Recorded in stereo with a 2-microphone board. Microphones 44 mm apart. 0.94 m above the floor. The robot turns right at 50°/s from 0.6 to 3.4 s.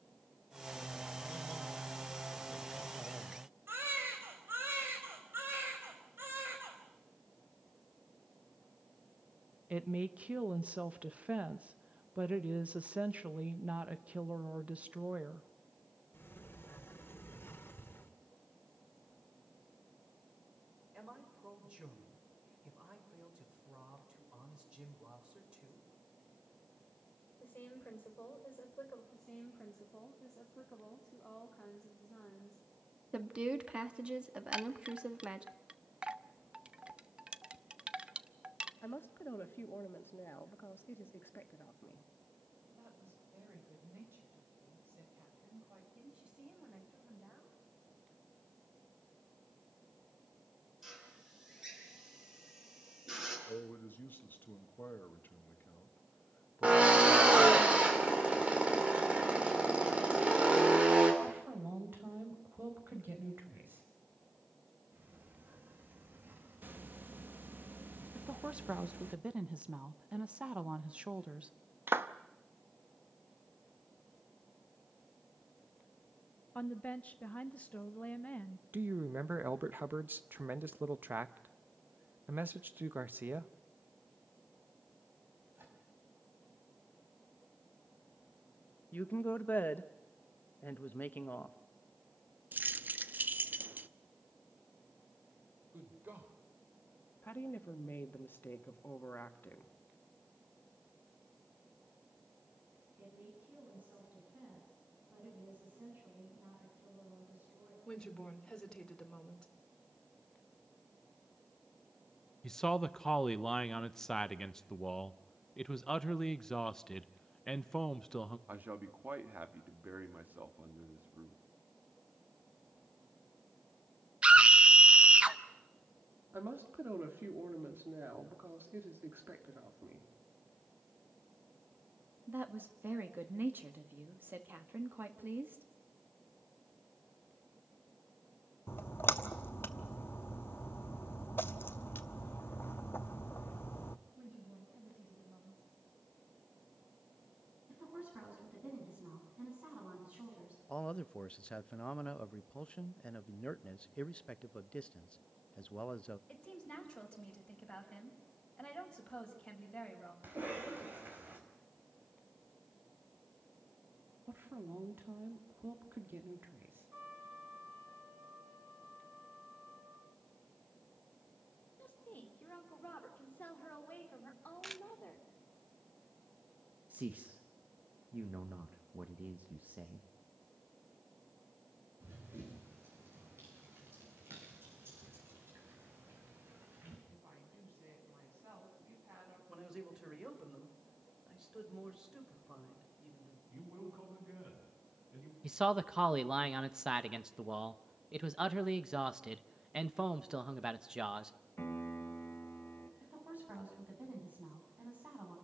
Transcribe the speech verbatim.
It may kill in self-defense, but it is essentially not a killer or destroyer. Am I pro-German if I fail to throb to honest Jim Gloucester too? The same principle is applicable. The same principle is applicable to all kinds of designs. Subdued passages of unobtrusive magic. I must put on a few ornaments now, because it is expected of me. That was very good-natured, said Catherine, quite. Didn't you see him when I threw him down? Oh, it is useless to inquire, returned the Count. After a long time, Quilp could get no trace. The horse browsed with a bit in his mouth and a saddle on his shoulders. On the bench behind the stove lay a man. Do you remember Elbert Hubbard's tremendous little tract? A message to Garcia? You can go to bed, and was making off. Good God! Patty never made the mistake of overacting. It may kill in self-defense, but it is essentially not a killer or destroyer. Winterbourne hesitated a moment. He saw the collie lying on its side against the wall. It was utterly exhausted, and foam still hung. I shall be quite happy to bury myself under this roof. I must put on a few ornaments now, because it is expected of me. That was very good-natured of you, said Catherine, quite pleased. Winterbourne hesitated a moment. If the horse browsed with a bit in his mouth and a saddle on his shoulders. All other forces have phenomena of repulsion and of inertness irrespective of distance, as well as of... It seems natural to me to think about him, and I don't suppose it can be very wrong. But for a long time, Quilp could get no trace. Just think, your Uncle Robert can sell her away from her own mother. Cease. You know not what it is you say. If I do say it myself, you've had a... When I was able to reopen them, I stood more stupefied, even to... You will come again. And you... He saw the collie lying on its side against the wall. It was utterly exhausted, and foam still hung about its jaws. If the horse browsed with a bit in his mouth and a saddle on...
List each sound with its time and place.
3.7 s a baby crying: 70° right (ahead or behind), 4 m
9.7 s a woman speaking: 35° right (ahead or behind), 1.0 m
16.1 s a sliding door: 65° left (ahead or behind), 1.3 m
20.9 s a man speaking: 25° right (ahead or behind), 4.5 m
27.4 s a woman speaking: 50° left (ahead or behind), 3 m
29.1 s a woman speaking: 15° left (ahead or behind), 2 m
33.1 s a woman speaking: 30° right (ahead or behind), 1.6 m
34.5 s a chime: 25° right (ahead or behind), 0.6 m
38.8 s a woman speaking: 70° left (ahead or behind), 1.6 m
42.7 s a woman speaking: 80° right, 5.5 m
46.0 s a woman speaking: 25° right (ahead or behind), 6 m
50.8 s a drill: 10° right (ahead or behind), 6.5 m
53.5 s a man speaking: 55° left (ahead or behind), 1.3 m
56.6 s a drill: 35° right (ahead or behind), 3.5 m
61.2 s a woman speaking: 60° right (ahead or behind), 5 m
64.9 s a sliding door: 55° right (ahead or behind), 1.9 m
66.6 s a hiss: 55° right (ahead or behind), 1.3 m
68.2 s a woman speaking: 30° right (ahead or behind), 1.0 m
71.9 s a clap: 75° right (ahead or behind), 0.9 m
76.5 s a woman speaking: 35° left (ahead or behind), 0.6 m
78.7 s a man speaking: 55° right (ahead or behind), 0.7 m
85.5 s a microwave: 65° right (ahead or behind), 5 m
88.9 s a woman speaking: 50° left (ahead or behind), 1.1 m
92.5 s keys jangling: 50° right (ahead or behind), 0.6 m
95.7 s a man speaking: 55° right (ahead or behind), 3.5 m
97.2 s a woman speaking: 60° left (ahead or behind), 1.6 m
103.0 s a woman speaking: 50° right (ahead or behind), 8.5 m
107.8 s a woman speaking: 20° left (ahead or behind), 3 m
112.4 s a man speaking: 15° left (ahead or behind), 0.7 m
118.5 s a man speaking: 50° right (ahead or behind), 1.5 m
124.2 s a scream: 30° right (ahead or behind), 0.9 m
126.3 s a woman speaking: 65° right (ahead or behind), 2.5 m
132.3 s a woman speaking: 60° right (ahead or behind), 1.8 m
138.7 s a splash: 65° left (ahead or behind), 0.8 m
144.2 s a woman speaking: 65° right (ahead or behind), 7.5 m
147.7 s a woman speaking: 45° right (ahead or behind), 10 m
150.7 s a man speaking: 30° left (ahead or behind), 0.6 m
156.3 s a woman speaking: 20° left (ahead or behind), 5 m
160.2 s a cough: 50° right (ahead or behind), 5.5 m
164.3 s a woman speaking: 65° right (ahead or behind), 1.5 m
166.9 s a trumpet: 75° right (ahead or behind), 9 m
171.8 s a woman speaking: 50° left (ahead or behind), 3 m
174.6 s a camera shutter: 5° left (ahead or behind), 0.6 m
176.9 s a man speaking: 45° right (ahead or behind), 1.2 m
182.0 s running footsteps: 80° right, 9.5 m
187.1 s a woman speaking: 85° right, 9.5 m
189.5 s a man speaking: 15° right (ahead or behind), 4 m
193.5 s a man speaking: 55° right (ahead or behind), 9 m
195.4 s a man speaking: 15° right (ahead or behind), 1.0 m
201.6 s a piano: 65° left (ahead or behind), 1.9 m
203.0 s a woman speaking: 45° right (ahead or behind), 8.5 m